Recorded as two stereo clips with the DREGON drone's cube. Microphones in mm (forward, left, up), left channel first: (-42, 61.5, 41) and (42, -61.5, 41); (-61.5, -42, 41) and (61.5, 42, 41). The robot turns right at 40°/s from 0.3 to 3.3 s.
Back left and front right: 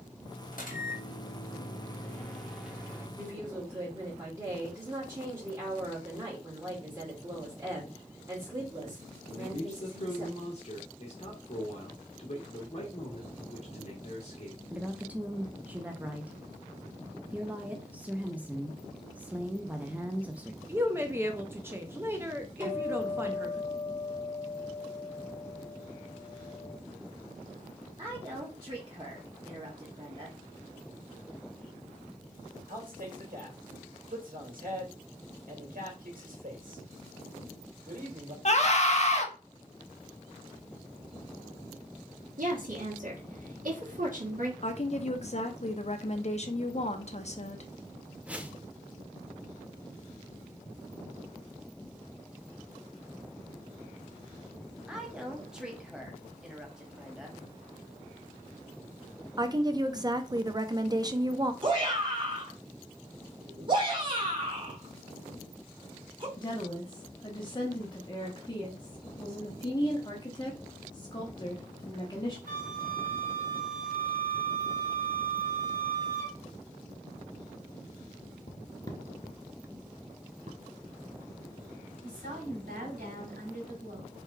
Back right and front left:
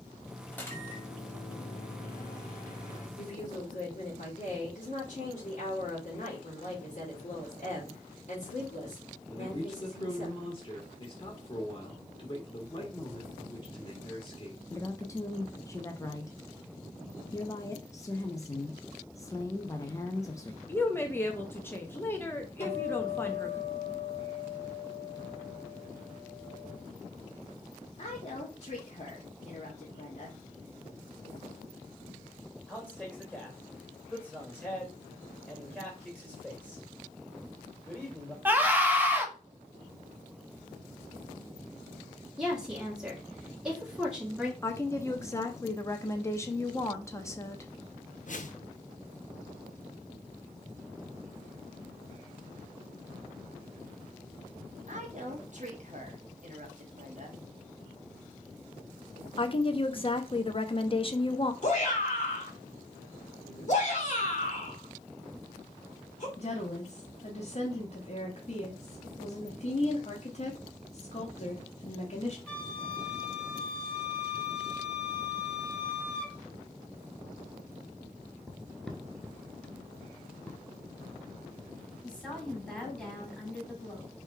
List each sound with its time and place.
0.5 s a microwave: 135° left, 1.6 m; by 3.1 s 125° right, 1.6 m
3.2 s a woman speaking: 130° right, 2 m; by 10.3 s 125° right, 2 m
9.3 s a man speaking: 160° left, 1.2 m
14.7 s a woman speaking: 120° right, 0.6 m
20.7 s a woman speaking: 100° right, 0.7 m
22.6 s a guitar: 110° right, 2 m
28.0 s a woman speaking: 115° right, 1.4 m
32.7 s a man speaking: 65° right, 2.5 m
38.5 s a scream: 110° left, 1.2 m
42.4 s a woman speaking: 50° right, 1.5 m
44.6 s a woman speaking: 150° left, 0.8 m
48.3 s a whoosh: 135° right, 0.5 m
54.9 s a woman speaking: 30° left, 1.4 m
59.4 s a woman speaking: 110° right, 0.6 m
61.6 s a shout: 110° right, 2 m
66.4 s a woman speaking: straight behind, 1.1 m
72.5 s a flute: 65° right, 2.5 m
78.5 s footsteps: 130° left, 0.9 m; by 81.7 s 60° right, 1.8 m
82.0 s a woman speaking: 65° right, 2.5 m